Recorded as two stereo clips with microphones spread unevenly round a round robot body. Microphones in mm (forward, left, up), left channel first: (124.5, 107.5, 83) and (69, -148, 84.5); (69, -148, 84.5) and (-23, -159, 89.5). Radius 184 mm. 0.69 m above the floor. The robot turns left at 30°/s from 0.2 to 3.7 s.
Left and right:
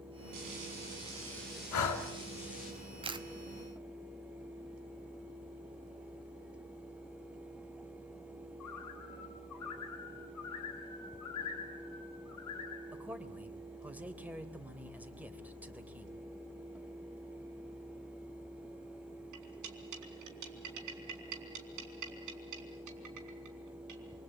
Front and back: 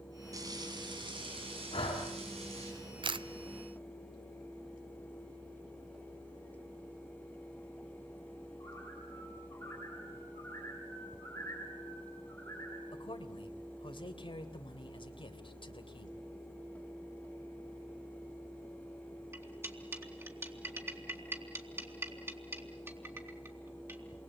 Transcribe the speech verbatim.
Accordingly, Jose carried the money as a gift to the king.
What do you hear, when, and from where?
0.3 s frying: 120° right, 7 m; by 2.7 s 165° left, 7 m
1.7 s breathing: 70° left, 3 m; by 2.1 s 60° left, 3 m
3.0 s a camera shutter: 170° right, 0.8 m; by 3.3 s 175° right, 0.8 m
8.6 s a bird: 85° left, 4.5 m
12.9 s a man speaking: 20° right, 3 m
19.3 s cutlery clinking: 110° right, 4 m